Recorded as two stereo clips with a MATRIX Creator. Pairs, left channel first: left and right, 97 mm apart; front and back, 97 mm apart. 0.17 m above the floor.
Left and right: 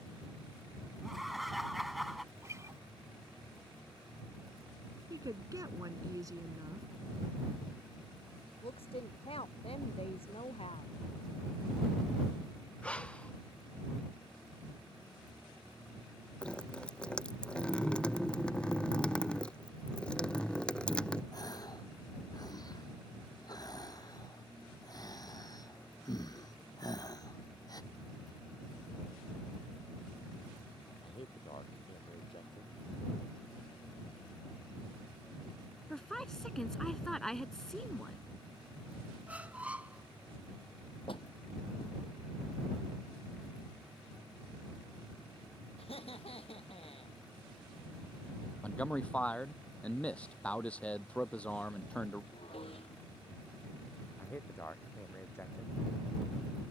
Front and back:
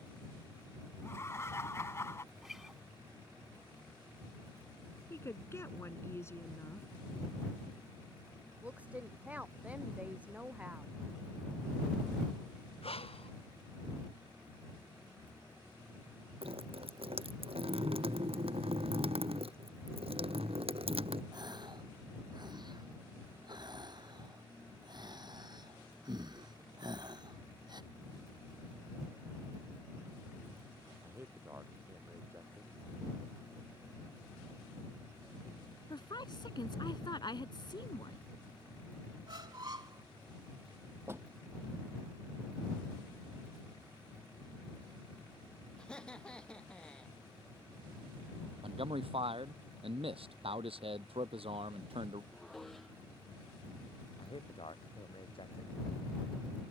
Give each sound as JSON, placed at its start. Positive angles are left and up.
{"t": 1.0, "sound": "laughter", "azimuth_deg": -5}
{"t": 2.3, "sound": "a guitar", "azimuth_deg": -95}
{"t": 5.1, "sound": "a woman speaking", "azimuth_deg": -50}
{"t": 8.6, "sound": "a woman speaking", "azimuth_deg": 105}
{"t": 12.8, "sound": "breathing", "azimuth_deg": 10}
{"t": 16.4, "sound": "dripping", "azimuth_deg": 170}
{"t": 21.3, "sound": "a gasp", "azimuth_deg": 140}
{"t": 31.0, "sound": "a man speaking", "azimuth_deg": 115}
{"t": 35.9, "sound": "a woman speaking", "azimuth_deg": 5}
{"t": 39.3, "sound": "a squeak", "azimuth_deg": -160}
{"t": 41.1, "sound": "a door slam", "azimuth_deg": 115}
{"t": 45.8, "sound": "laughter", "azimuth_deg": 80}
{"t": 48.6, "sound": "a man speaking", "azimuth_deg": 165}
{"t": 52.3, "sound": "dishes clattering", "azimuth_deg": 85}
{"t": 54.2, "sound": "a man speaking", "azimuth_deg": 25}